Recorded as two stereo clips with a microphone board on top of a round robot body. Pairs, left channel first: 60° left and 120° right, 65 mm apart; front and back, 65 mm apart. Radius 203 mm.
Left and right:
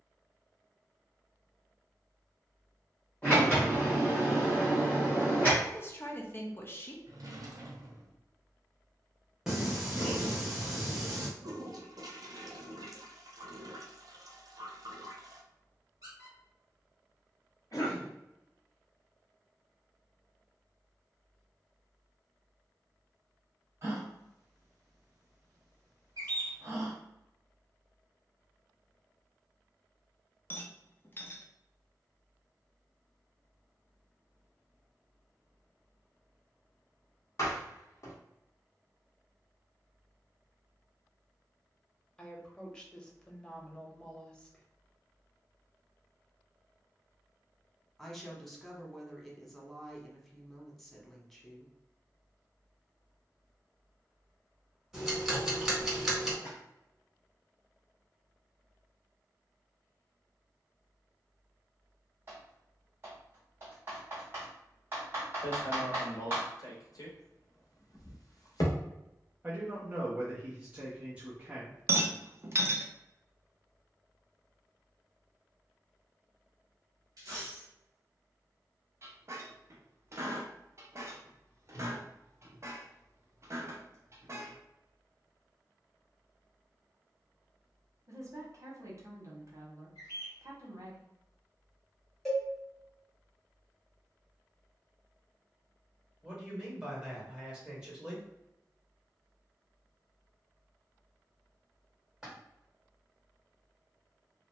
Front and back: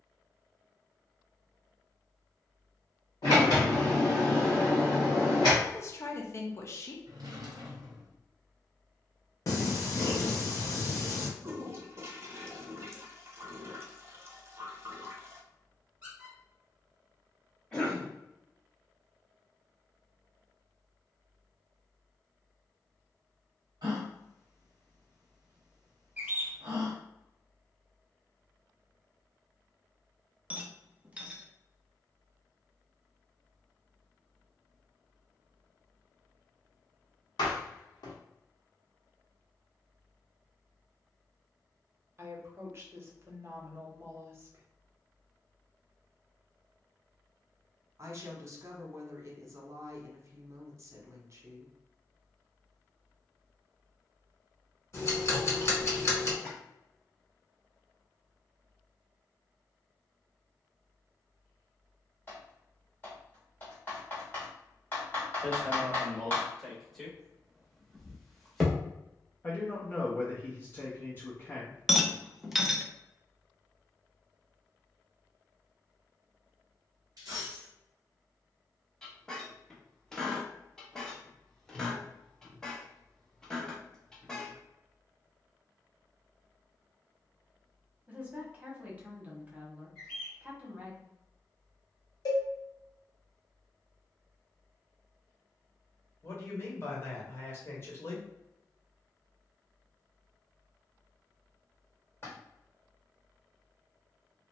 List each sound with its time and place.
3.2 s a sliding door: 10° right, 0.5 m
5.6 s a woman speaking: 25° left, 0.9 m
7.1 s a drawer: 150° right, 0.5 m
9.5 s singing: 40° right, 0.6 m
11.4 s a toilet flushing: 130° right, 0.8 m
16.0 s a squeak: 120° right, 0.5 m
17.7 s a cough: 75° left, 1.3 m
23.8 s a gasp: 165° right, 0.7 m
26.2 s a bird: 110° right, 1.3 m
30.5 s a rattle: 115° left, 0.6 m
37.4 s a door slam: 20° left, 0.7 m
42.2 s a woman speaking: 135° left, 1.0 m
48.0 s a woman speaking: 145° left, 1.1 m
54.9 s ticking: 35° right, 1.7 m
56.4 s a splash: 70° left, 1.0 m
62.3 s typing on a keyboard: 60° right, 1.1 m
65.4 s hammering: 90° left, 0.8 m
69.4 s a man speaking: 50° right, 0.9 m
71.9 s a rattle: 95° right, 0.7 m
77.2 s a dropped coin: 145° right, 0.7 m
79.0 s a squeak: 75° right, 0.8 m
88.1 s a woman speaking: 120° right, 1.3 m
90.0 s a bird: 80° left, 0.7 m
92.2 s a cowbell: 30° right, 0.6 m
96.2 s a man speaking: 45° right, 1.5 m
102.2 s a splash: 45° right, 1.5 m